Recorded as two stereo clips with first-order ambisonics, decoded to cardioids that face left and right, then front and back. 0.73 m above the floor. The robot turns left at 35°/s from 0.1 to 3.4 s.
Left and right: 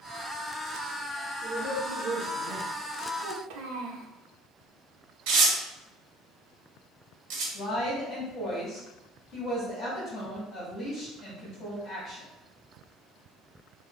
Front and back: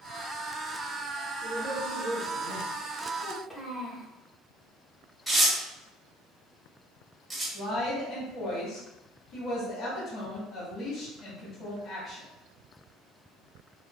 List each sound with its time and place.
1.4 s a man speaking: 25° left, 1.5 m; by 3.1 s 35° right, 1.5 m
3.2 s a child speaking: 75° right, 0.8 m; by 4.1 s 80° right, 0.8 m
5.3 s tearing paper: 90° right, 1.5 m
7.5 s a woman speaking: 35° left, 1.3 m